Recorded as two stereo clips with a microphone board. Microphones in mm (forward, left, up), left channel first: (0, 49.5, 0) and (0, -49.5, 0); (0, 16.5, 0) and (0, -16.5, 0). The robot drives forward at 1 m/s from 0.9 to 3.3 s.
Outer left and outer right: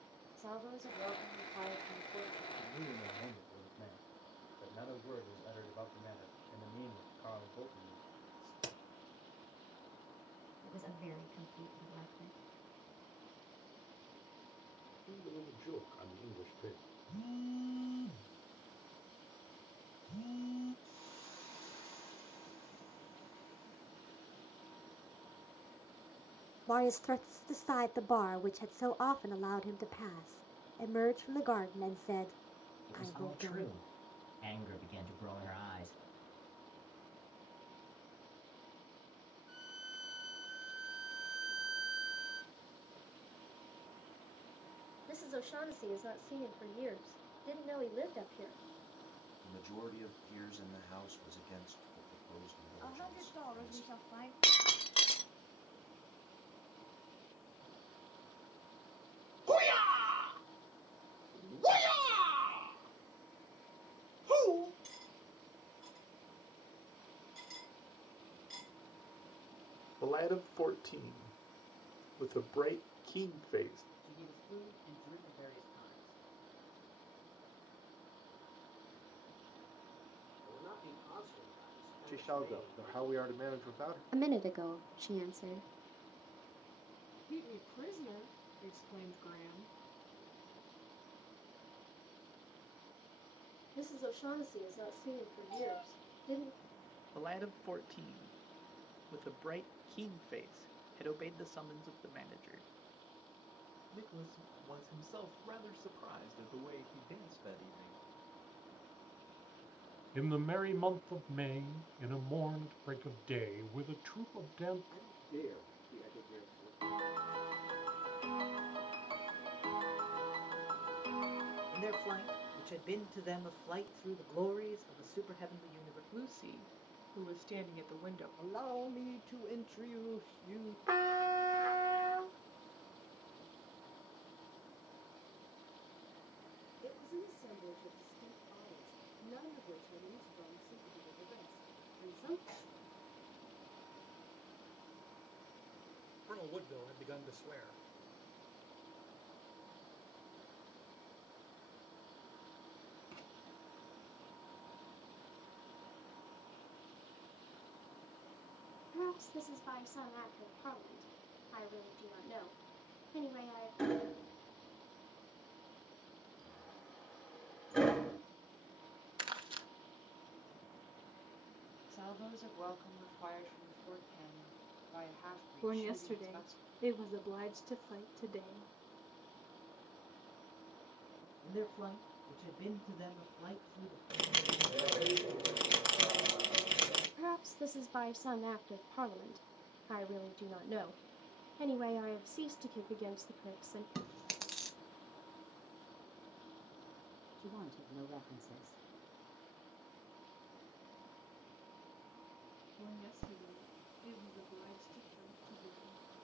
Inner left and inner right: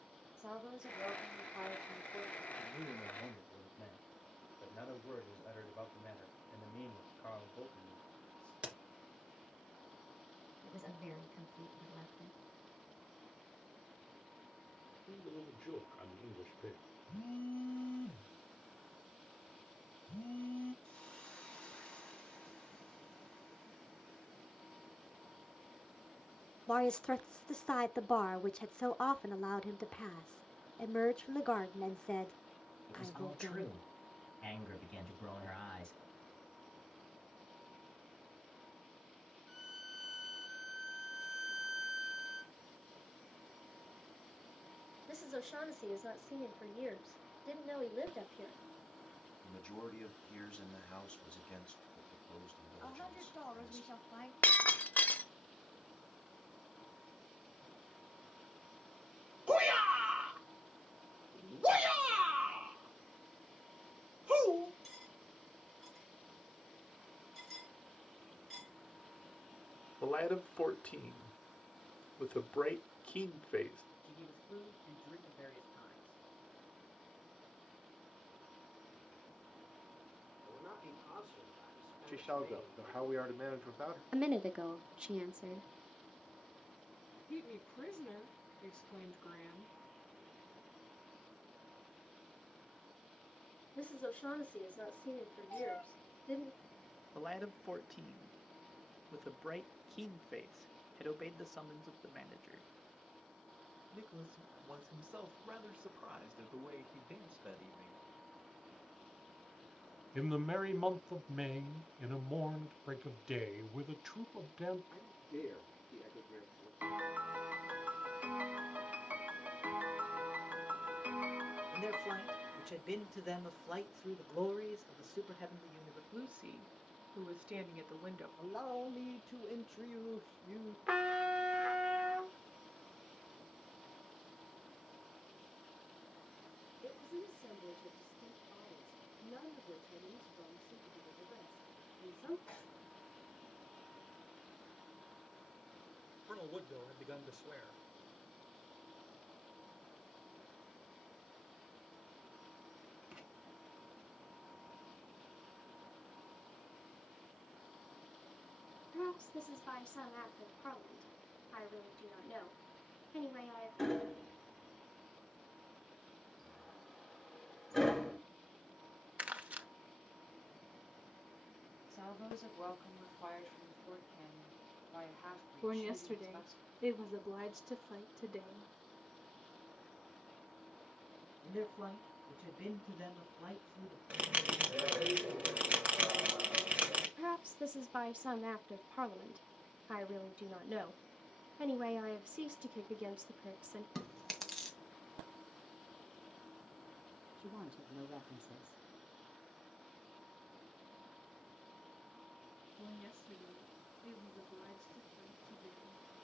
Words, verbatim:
Salvos of welcome replied from the courtyard. I knew you knew only what it meant, but not a word was uttered about the matter, and the meaning which Karl and Bolton knew. It was a very complete neglect. He was a joke on the English pit. Marius thrust aside the bar which had so often allowed him to pass, emerged from the garden, and said, "It was all true." Anger began to grow in her eyes. Missus O'Shaughnessy has not seen him for years. Didn't know he lived up here. The majority of peers in the House was against the proposed indulgence. A hundred dollars we shall find. Hoo-yah! Hoo-yah! Hoo! A lad of fourteen, with a bright, keen face. He was food and drink at various times. It will not be possible. She shall go, though how we are to manage without her. A minute ago, she answered. Keep me prisoner, exclaimed Graham. Missus O'Shaughnessy has not seen him for years. Didn't... A lad of fourteen, with a bright, keen face, had obeyed the summons of the manager. Nicholas was himself rather surprised at the way he danced that evening. In the merry month of May, in a morn at break of day, with a troop of dance... I don't dare, he echoed therefore. In their flight, which had been to them a flight through the glories of the super-heavenly universe, Lucy, who was standing at the window, allow me to introduce you... It was an assemblage of distinct bodies, none of which had any strong sympathy with the rest. In some... Colonel Woodville had begun to swear. Perhaps this is by some act of Parliament. I really do not know. Anyway, I... Salvos of welcome were fired from the fort cannon by a half-breed. Born yesterday, it was obliged to fight today. In their flight, which had been to them a flight through the... Perhaps this is by some act of Parliament. I really do not know. Anyway, I have ceased to kick against the pricks and... She wanted no references. Born yesterday, it was obliged to fight today.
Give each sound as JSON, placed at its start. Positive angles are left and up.
{"t": 0.4, "sound": "a woman speaking", "side_deg": -30, "distance_m": 2.5}
{"t": 2.5, "sound": "a man speaking", "side_deg": 55, "distance_m": 1.1}
{"t": 8.6, "sound": "a crack", "side_deg": -45, "distance_m": 2.0}
{"t": 10.6, "sound": "a woman speaking", "side_deg": -10, "distance_m": 3.5}
{"t": 15.1, "sound": "a man speaking", "side_deg": 25, "distance_m": 1.6}
{"t": 17.1, "sound": "a phone buzzing", "side_deg": 65, "distance_m": 3.0}
{"t": 20.8, "sound": "a hiss", "side_deg": 25, "distance_m": 5.5}
{"t": 26.7, "sound": "a woman speaking", "side_deg": 30, "distance_m": 0.7}
{"t": 32.9, "sound": "a man speaking", "side_deg": 20, "distance_m": 6.0}
{"t": 39.5, "sound": "a violin", "side_deg": -5, "distance_m": 0.6}
{"t": 45.1, "sound": "a woman speaking", "side_deg": -10, "distance_m": 2.0}
{"t": 49.4, "sound": "a man speaking", "side_deg": 30, "distance_m": 2.5}
{"t": 52.8, "sound": "a woman speaking", "side_deg": 20, "distance_m": 2.0}
{"t": 54.4, "sound": "breaking glass", "side_deg": 75, "distance_m": 0.5}
{"t": 59.5, "sound": "a shout", "side_deg": -45, "distance_m": 2.0}
{"t": 64.8, "sound": "cutlery clinking", "side_deg": 5, "distance_m": 4.0}
{"t": 70.0, "sound": "a man speaking", "side_deg": 40, "distance_m": 1.2}
{"t": 74.0, "sound": "a man speaking", "side_deg": 50, "distance_m": 2.5}
{"t": 80.4, "sound": "a man speaking", "side_deg": -35, "distance_m": 4.5}
{"t": 82.1, "sound": "a man speaking", "side_deg": -35, "distance_m": 1.1}
{"t": 84.1, "sound": "a woman speaking", "side_deg": -35, "distance_m": 0.8}
{"t": 87.3, "sound": "a woman speaking", "side_deg": 25, "distance_m": 4.0}
{"t": 93.8, "sound": "a woman speaking", "side_deg": 40, "distance_m": 3.5}
{"t": 95.5, "sound": "a cat meowing", "side_deg": 70, "distance_m": 3.0}
{"t": 97.2, "sound": "a man speaking", "side_deg": -5, "distance_m": 0.8}
{"t": 103.9, "sound": "a man speaking", "side_deg": -50, "distance_m": 1.6}
{"t": 110.1, "sound": "a man speaking", "side_deg": -15, "distance_m": 1.1}
{"t": 114.9, "sound": "a man speaking", "side_deg": 25, "distance_m": 5.0}
{"t": 116.8, "sound": "a piano", "side_deg": -60, "distance_m": 0.6}
{"t": 121.7, "sound": "a man speaking", "side_deg": -15, "distance_m": 2.0}
{"t": 126.1, "sound": "a woman speaking", "side_deg": -55, "distance_m": 1.5}
{"t": 128.4, "sound": "a man speaking", "side_deg": 0, "distance_m": 0.8}
{"t": 130.9, "sound": "a trumpet", "side_deg": -35, "distance_m": 0.9}
{"t": 136.8, "sound": "a woman speaking", "side_deg": 20, "distance_m": 5.5}
{"t": 142.5, "sound": "tearing paper", "side_deg": 30, "distance_m": 5.0}
{"t": 146.3, "sound": "a man speaking", "side_deg": -25, "distance_m": 1.3}
{"t": 153.1, "sound": "writing", "side_deg": -45, "distance_m": 2.5}
{"t": 158.9, "sound": "a woman speaking", "side_deg": 25, "distance_m": 5.0}
{"t": 163.8, "sound": "hammering", "side_deg": 5, "distance_m": 0.8}
{"t": 169.2, "sound": "crumpling", "side_deg": -55, "distance_m": 1.0}
{"t": 171.9, "sound": "a woman speaking", "side_deg": -5, "distance_m": 3.5}
{"t": 175.6, "sound": "a woman speaking", "side_deg": -25, "distance_m": 1.0}
{"t": 181.4, "sound": "a man speaking", "side_deg": -55, "distance_m": 3.5}
{"t": 184.1, "sound": "a bell", "side_deg": -55, "distance_m": 1.5}
{"t": 187.2, "sound": "a woman speaking", "side_deg": -50, "distance_m": 1.0}
{"t": 193.9, "sound": "chewing", "side_deg": 5, "distance_m": 1.9}
{"t": 197.4, "sound": "a woman speaking", "side_deg": -40, "distance_m": 0.9}
{"t": 202.8, "sound": "a woman speaking", "side_deg": 10, "distance_m": 5.0}